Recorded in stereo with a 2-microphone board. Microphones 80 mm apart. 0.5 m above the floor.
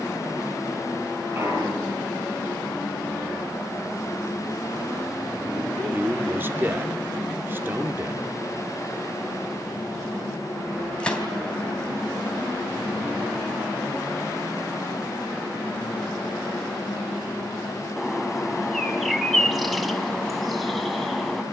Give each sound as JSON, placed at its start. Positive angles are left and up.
{"t": 1.4, "sound": "a clunk", "side_deg": -30, "distance_m": 5.5}
{"t": 5.9, "sound": "a man speaking", "side_deg": -25, "distance_m": 1.4}
{"t": 11.0, "sound": "a gunshot", "side_deg": 15, "distance_m": 3.5}
{"t": 18.0, "sound": "a bird", "side_deg": 0, "distance_m": 1.3}